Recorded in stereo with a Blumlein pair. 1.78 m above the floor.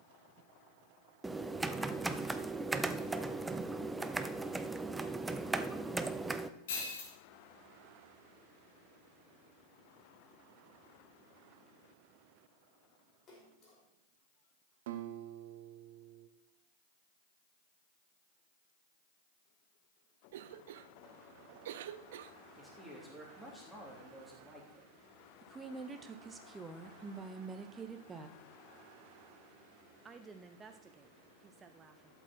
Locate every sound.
1.2 s typing on a keyboard: 10° right, 0.6 m
6.7 s breaking glass: 60° left, 3 m
13.3 s a splash: 30° left, 4 m
14.9 s a guitar: 55° right, 1.0 m
20.3 s a cough: 55° right, 0.6 m
22.6 s a man speaking: 5° right, 3 m
25.4 s a woman speaking: 20° right, 1.0 m
30.1 s a woman speaking: 20° right, 0.7 m